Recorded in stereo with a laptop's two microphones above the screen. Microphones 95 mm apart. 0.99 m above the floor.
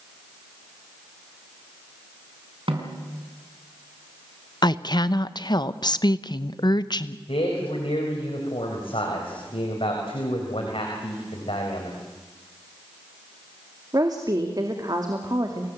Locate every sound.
2.7 s a snare drum: 65° right (ahead or behind), 5 m
4.6 s a woman speaking: 45° left (ahead or behind), 0.8 m
7.3 s a man speaking: 70° left (ahead or behind), 4.5 m
13.9 s a woman speaking: 40° right (ahead or behind), 2.5 m